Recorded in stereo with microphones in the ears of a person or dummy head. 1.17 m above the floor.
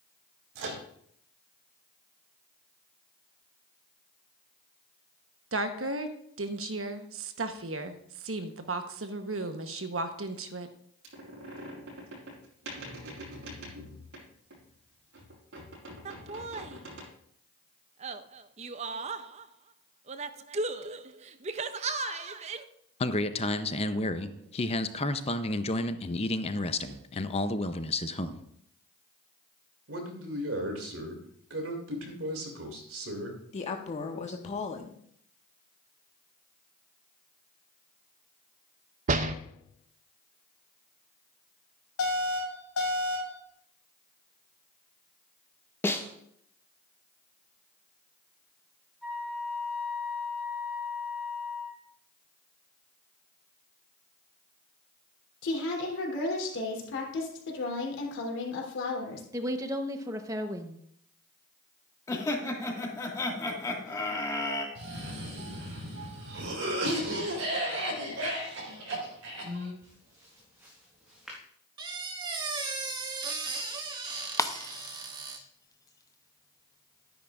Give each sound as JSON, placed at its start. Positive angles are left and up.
{"t": 0.6, "sound": "a microwave", "side_deg": -75, "distance_m": 2.0}
{"t": 5.5, "sound": "a woman speaking", "side_deg": -65, "distance_m": 1.0}
{"t": 11.0, "sound": "a squeak", "side_deg": -75, "distance_m": 5.5}
{"t": 16.1, "sound": "laughter", "side_deg": -30, "distance_m": 0.5}
{"t": 23.0, "sound": "a man speaking", "side_deg": 30, "distance_m": 0.6}
{"t": 29.9, "sound": "a man speaking", "side_deg": -70, "distance_m": 2.5}
{"t": 33.5, "sound": "a woman speaking", "side_deg": 35, "distance_m": 1.3}
{"t": 39.1, "sound": "a door slam", "side_deg": -50, "distance_m": 0.6}
{"t": 42.0, "sound": "an alarm", "side_deg": 75, "distance_m": 5.5}
{"t": 45.8, "sound": "a snare drum", "side_deg": 10, "distance_m": 0.9}
{"t": 49.0, "sound": "a flute", "side_deg": -5, "distance_m": 2.0}
{"t": 55.4, "sound": "a woman speaking", "side_deg": 65, "distance_m": 3.0}
{"t": 59.3, "sound": "a woman speaking", "side_deg": -20, "distance_m": 1.0}
{"t": 62.1, "sound": "laughter", "side_deg": 15, "distance_m": 2.0}
{"t": 64.8, "sound": "a cough", "side_deg": -75, "distance_m": 4.0}
{"t": 69.8, "sound": "footsteps", "side_deg": -25, "distance_m": 4.5}
{"t": 71.8, "sound": "a squeak", "side_deg": -25, "distance_m": 0.8}
{"t": 74.4, "sound": "breaking glass", "side_deg": 15, "distance_m": 0.7}